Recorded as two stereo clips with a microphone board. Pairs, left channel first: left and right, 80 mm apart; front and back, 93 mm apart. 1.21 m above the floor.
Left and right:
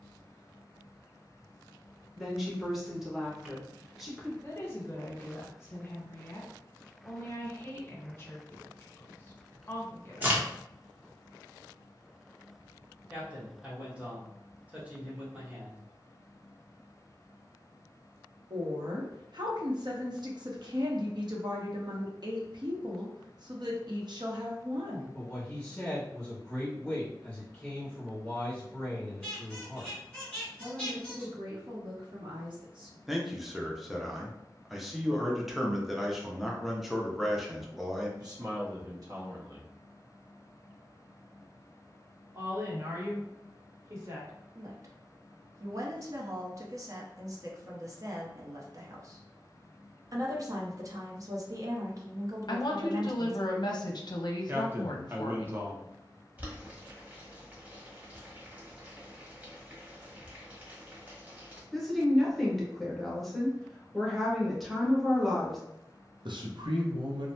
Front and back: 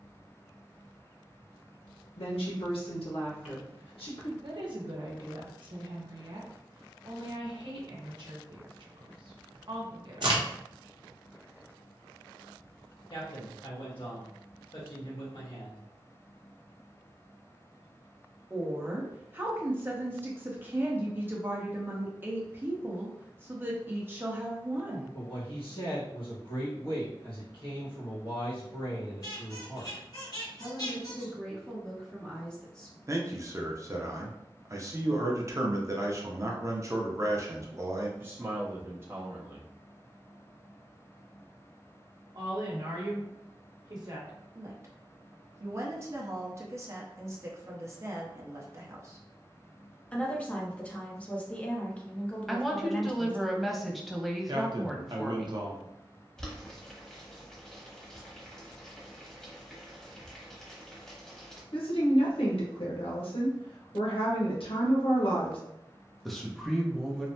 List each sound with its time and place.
2.2 s a woman speaking: straight ahead, 0.9 m
4.4 s a woman speaking: 150° left, 0.9 m
10.2 s a crack: 155° right, 0.7 m
13.1 s a man speaking: 15° right, 1.2 m
18.5 s a woman speaking: 115° right, 0.8 m
25.1 s a man speaking: 10° left, 1.7 m
29.2 s a squeak: 15° left, 1.7 m
30.6 s a woman speaking: 80° right, 0.7 m
33.1 s a man speaking: 175° right, 0.5 m
38.2 s a man speaking: 120° right, 0.7 m
42.4 s a woman speaking: 135° right, 1.0 m
44.5 s a woman speaking: 125° right, 0.6 m
50.1 s a woman speaking: 70° right, 0.6 m
52.5 s a woman speaking: 90° left, 0.5 m
54.5 s a man speaking: 150° right, 0.7 m
56.4 s boiling: 70° right, 1.1 m
61.7 s a woman speaking: straight ahead, 1.0 m
66.2 s a man speaking: 90° right, 0.6 m